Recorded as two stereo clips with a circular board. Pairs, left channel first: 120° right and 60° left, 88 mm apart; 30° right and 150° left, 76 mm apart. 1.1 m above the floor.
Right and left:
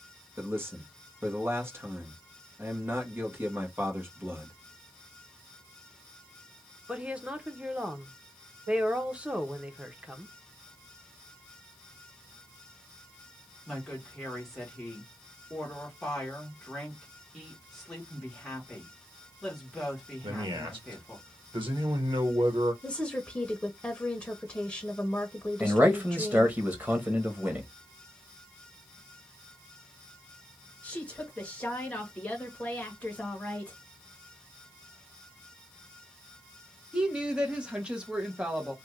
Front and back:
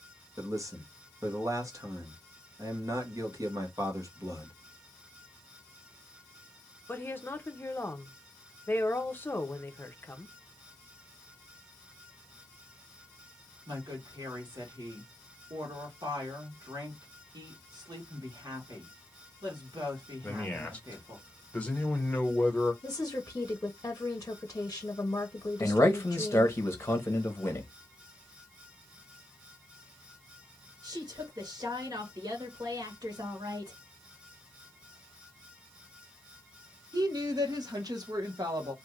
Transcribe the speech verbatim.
But listen, for the last time, I am not guilty of my father's blood. But he has not been here long. They are all so when they first come. My good Perry, said he, order a fire, drink, eat, sleep, and be happy. Let's both be Let happy me ask, and faithful. Does anyone know whether... This is repeated with every interpretation of a markedly distorted And right from dream. the start he was confident of winning. She took the shine off the other play actors all right. He knew that his hunches were infallible.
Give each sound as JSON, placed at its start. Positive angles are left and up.
{"t": 0.4, "sound": "a man speaking", "azimuth_deg": 120, "distance_m": 1.0}
{"t": 6.9, "sound": "a woman speaking", "azimuth_deg": -5, "distance_m": 0.6}
{"t": 13.7, "sound": "a woman speaking", "azimuth_deg": 155, "distance_m": 1.2}
{"t": 20.2, "sound": "a man speaking", "azimuth_deg": 40, "distance_m": 1.0}
{"t": 22.8, "sound": "a woman speaking", "azimuth_deg": -45, "distance_m": 0.6}
{"t": 25.6, "sound": "a man speaking", "azimuth_deg": 5, "distance_m": 0.8}
{"t": 30.8, "sound": "a woman speaking", "azimuth_deg": 165, "distance_m": 1.2}
{"t": 36.9, "sound": "a woman speaking", "azimuth_deg": 140, "distance_m": 1.0}